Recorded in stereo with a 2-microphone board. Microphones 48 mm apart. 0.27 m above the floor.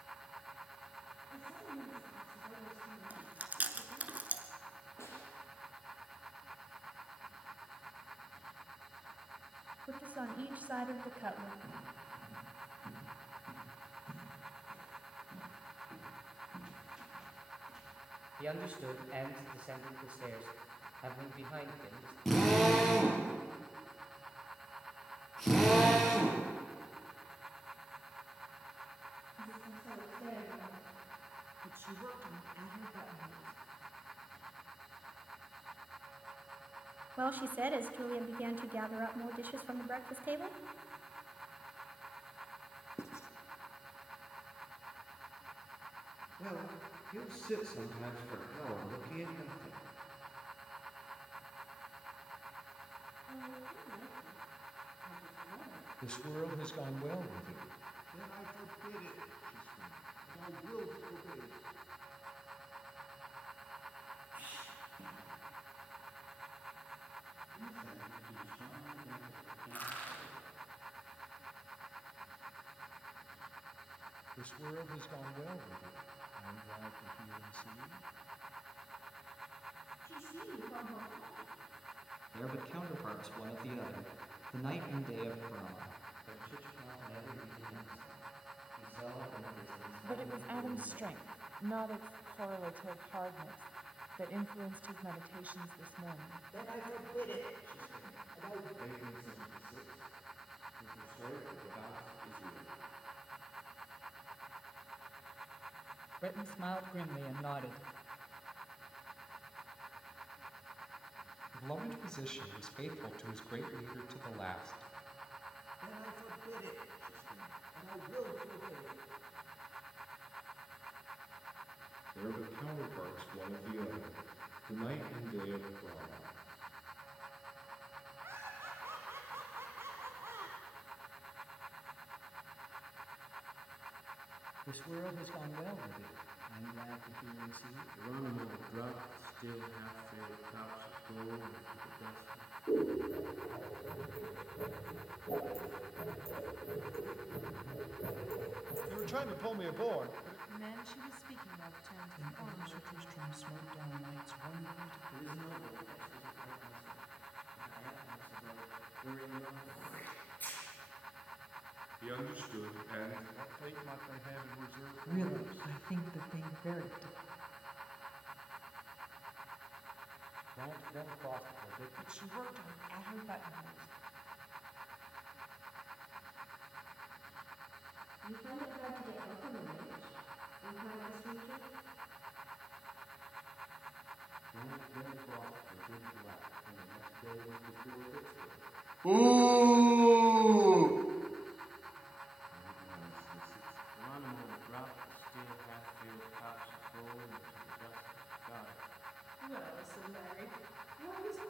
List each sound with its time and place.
1.3 s a woman speaking: 20° left (ahead or behind), 5.5 m
3.1 s chewing: 35° right (ahead or behind), 1.4 m
5.0 s a snare drum: 70° left (ahead or behind), 6 m
9.9 s a woman speaking: 35° right (ahead or behind), 1.8 m
11.6 s footsteps: 50° right (ahead or behind), 5 m; by 17.9 s 10° right (ahead or behind), 4.5 m
18.4 s a man speaking: 25° right (ahead or behind), 1.6 m
22.2 s a drill: 5° left (ahead or behind), 5 m
29.4 s a woman speaking: 20° right (ahead or behind), 6.5 m
31.6 s a woman speaking: 55° right (ahead or behind), 3.5 m
37.2 s a woman speaking: 40° right (ahead or behind), 1.2 m
43.0 s writing: 80° left, 1.4 m
46.4 s a man speaking: 15° left (ahead or behind), 5 m
53.3 s a woman speaking: 10° left (ahead or behind), 4 m
56.0 s a man speaking: 20° left (ahead or behind), 1.7 m
58.1 s a man speaking: 30° left (ahead or behind), 2.5 m
64.3 s a squeak: 30° right (ahead or behind), 7 m
67.5 s a man speaking: 35° right (ahead or behind), 8 m
69.7 s crushing: 40° left (ahead or behind), 5.5 m
74.4 s a man speaking: 25° left (ahead or behind), 1.2 m
80.0 s a woman speaking: 75° left (ahead or behind), 8 m
82.3 s a man speaking: 10° left (ahead or behind), 3 m
86.3 s a man speaking: 40° right (ahead or behind), 7.5 m
90.0 s a woman speaking: 35° right (ahead or behind), 1.1 m
96.5 s a man speaking: 45° left (ahead or behind), 6.5 m
98.8 s a man speaking: 40° left (ahead or behind), 4.5 m
101.5 s a man speaking: 45° left (ahead or behind), 5.5 m
106.2 s a man speaking: 20° left (ahead or behind), 1.0 m
111.5 s a man speaking: 15° left (ahead or behind), 1.5 m
115.8 s a man speaking: 65° right (ahead or behind), 4 m
122.2 s a man speaking: 20° left (ahead or behind), 4 m
128.2 s laughter: 60° right (ahead or behind), 2.0 m
134.7 s a man speaking: 35° left (ahead or behind), 1.4 m
138.0 s a man speaking: 70° right (ahead or behind), 3 m
142.7 s scissors: 80° left, 9.5 m
148.9 s a man speaking: 5° right (ahead or behind), 1.2 m
150.5 s a woman speaking: 10° left (ahead or behind), 1.8 m
152.2 s a woman speaking: 10° right (ahead or behind), 1.3 m
155.1 s a man speaking: 40° left (ahead or behind), 5 m
159.6 s throat clearing: 40° left (ahead or behind), 4.5 m
162.0 s a man speaking: 30° right (ahead or behind), 4 m
163.3 s a man speaking: 45° right (ahead or behind), 1.8 m
165.1 s a woman speaking: 25° left (ahead or behind), 1.4 m
170.6 s a man speaking: 35° right (ahead or behind), 1.8 m
172.0 s a woman speaking: 20° right (ahead or behind), 1.7 m
178.2 s a woman speaking: 30° right (ahead or behind), 4.5 m
184.5 s a man speaking: 65° left (ahead or behind), 3 m
189.0 s a shout: 35° right (ahead or behind), 1.8 m
192.5 s a man speaking: 55° right (ahead or behind), 3 m
193.9 s a man speaking: 45° left (ahead or behind), 2.5 m
199.4 s a woman speaking: centre (ahead or behind), 4.5 m